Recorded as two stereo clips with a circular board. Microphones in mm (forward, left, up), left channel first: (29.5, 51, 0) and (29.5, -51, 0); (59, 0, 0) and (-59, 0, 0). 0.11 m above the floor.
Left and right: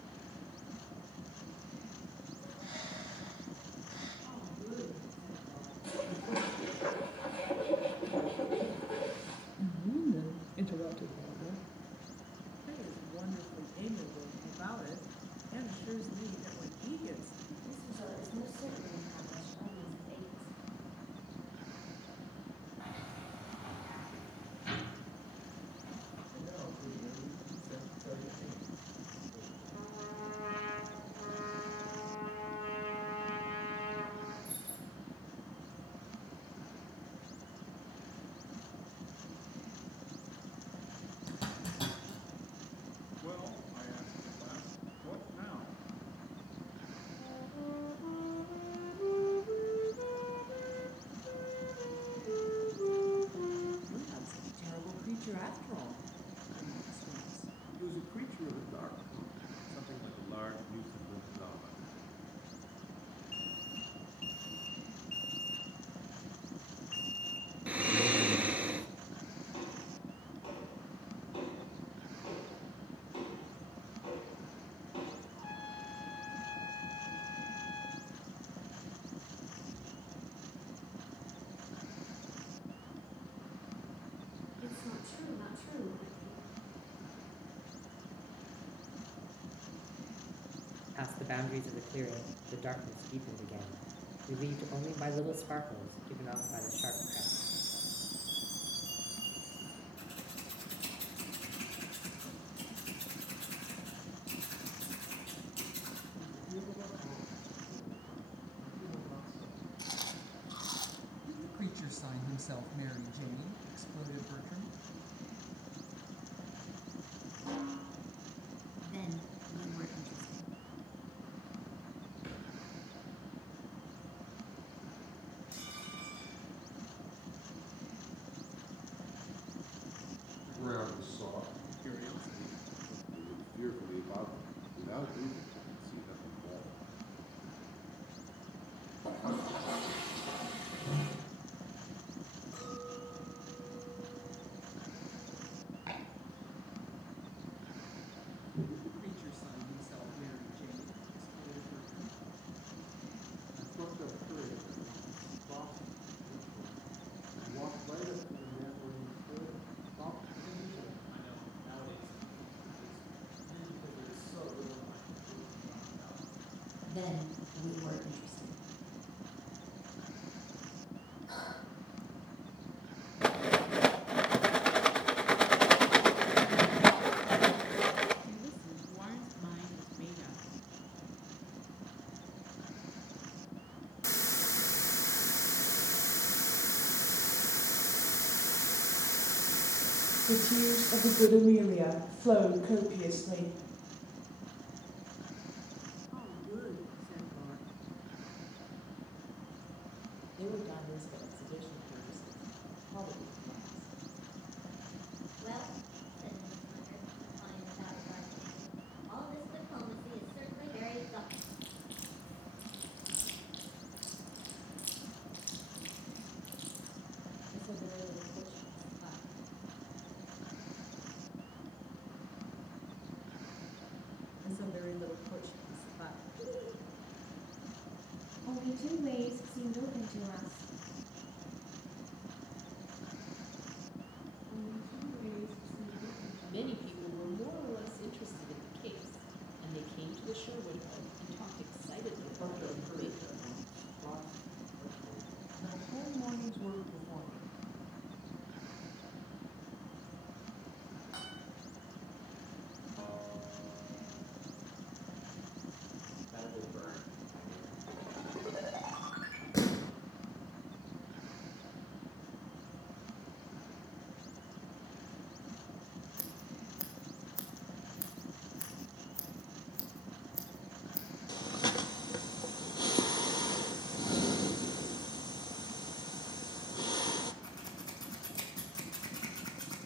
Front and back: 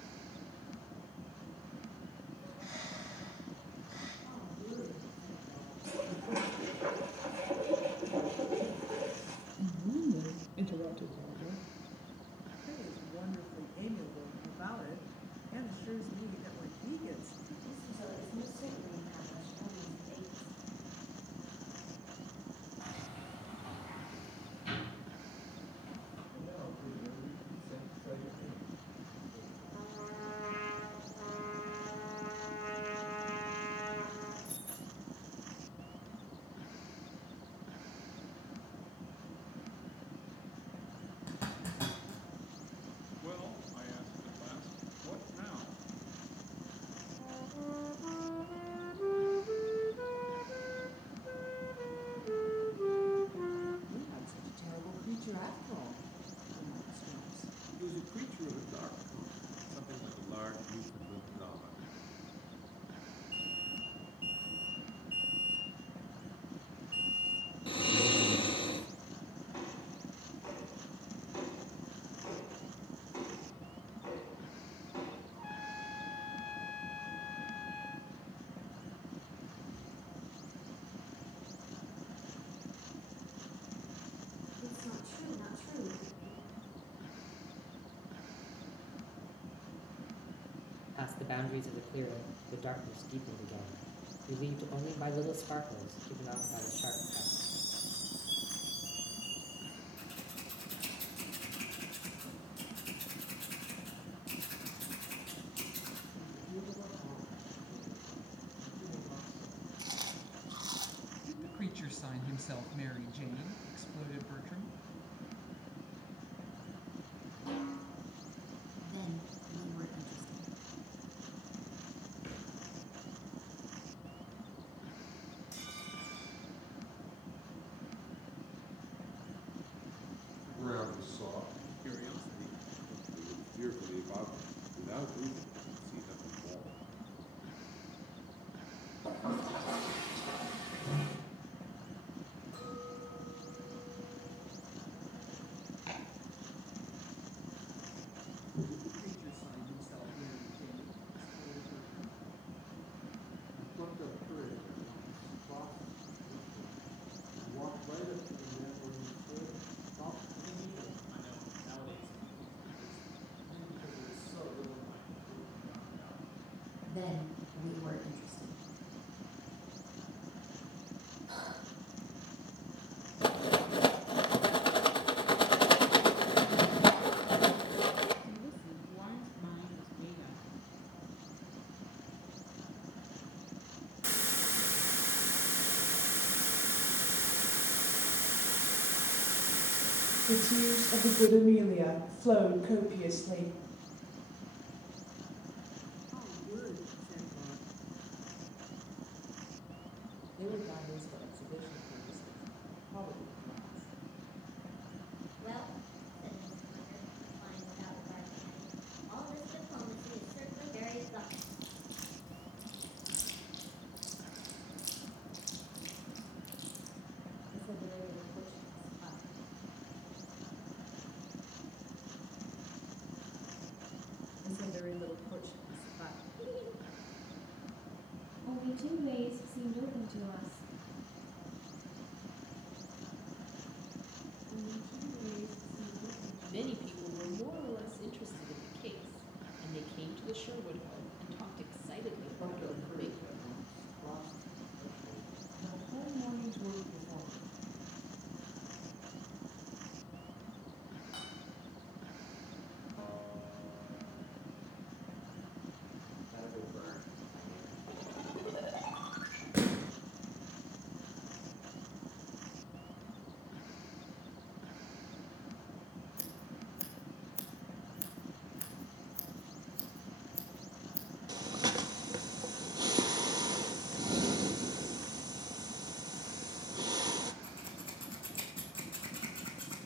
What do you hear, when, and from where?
2.4 s a bird: 65° left, 5.5 m
4.2 s a woman speaking: 10° right, 9 m
5.8 s dishes clattering: 115° left, 3 m
9.6 s a woman speaking: 160° left, 2.5 m
12.7 s a woman speaking: 45° left, 1.6 m
17.7 s a woman speaking: 5° left, 7.5 m
22.8 s a sliding door: 15° left, 9.5 m
26.3 s a man speaking: 5° left, 7.5 m
29.7 s a trumpet: 70° left, 6 m
34.5 s keys jangling: 90° left, 2 m
41.3 s a zipper: 70° left, 2.5 m
43.2 s a man speaking: 75° left, 1.7 m
47.2 s a flute: 80° left, 0.8 m
53.9 s a woman speaking: 35° left, 1.8 m
57.8 s a man speaking: 130° left, 1.3 m
63.3 s an alarm: 10° left, 1.5 m
67.7 s snoring: 20° right, 0.8 m
69.5 s ticking: 65° left, 2 m
75.3 s a trumpet: 90° left, 3 m
79.7 s a thud: straight ahead, 8 m
84.6 s a woman speaking: 20° left, 7.5 m
91.0 s a man speaking: 25° right, 1.9 m
96.4 s a chime: 30° right, 7.5 m
100.0 s scissors: 90° left, 4 m
106.1 s a man speaking: 30° left, 3.5 m
109.8 s chewing: 130° left, 0.7 m
111.3 s a woman speaking: 75° right, 1.5 m
117.5 s a snare drum: 35° right, 5 m
118.8 s a woman speaking: 160° right, 1.3 m
122.2 s a thud: 15° right, 6 m
125.5 s dishes clattering: 15° right, 4 m
130.4 s a man speaking: 50° left, 5 m
131.8 s a man speaking: 55° left, 1.6 m
133.2 s a man speaking: 125° left, 1.9 m
139.1 s a toilet flushing: 50° left, 5 m
142.5 s a clink: 10° right, 6 m
145.9 s chopping: 35° right, 8 m
148.7 s a woman speaking: 5° right, 1.7 m
153.6 s a man speaking: 15° right, 4.5 m
160.3 s a man speaking: 40° left, 4.5 m
166.8 s a woman speaking: 70° left, 4.5 m
171.3 s breathing: 130° left, 0.7 m
173.2 s a rattle: 10° left, 0.6 m
178.2 s a woman speaking: straight ahead, 1.3 m
184.0 s a hiss: 125° left, 0.5 m
190.3 s a woman speaking: 15° left, 4.5 m
196.1 s a woman speaking: 25° right, 1.5 m
200.4 s a woman speaking: 70° left, 4 m
205.4 s a woman speaking: 10° left, 7.5 m
211.3 s chewing: 35° left, 2.0 m
217.5 s a woman speaking: 70° left, 4.5 m
224.4 s a woman speaking: 55° left, 1.8 m
226.4 s laughter: 60° right, 1.5 m
228.5 s a woman speaking: 165° left, 1.9 m
234.5 s a woman speaking: 35° right, 10 m
236.5 s a woman speaking: 85° left, 3.5 m
242.2 s a man speaking: 10° left, 7 m
245.6 s a woman speaking: 145° left, 3.5 m
251.1 s a guitar: 25° right, 9.5 m
253.0 s a guitar: 30° left, 4 m
256.3 s a man speaking: 10° left, 8 m
257.9 s a ringtone: 40° right, 9.5 m
259.5 s an explosion: 120° left, 0.8 m
266.2 s scissors: 30° left, 1.6 m
271.3 s breathing: 130° left, 0.7 m
277.4 s scissors: 40° left, 2.0 m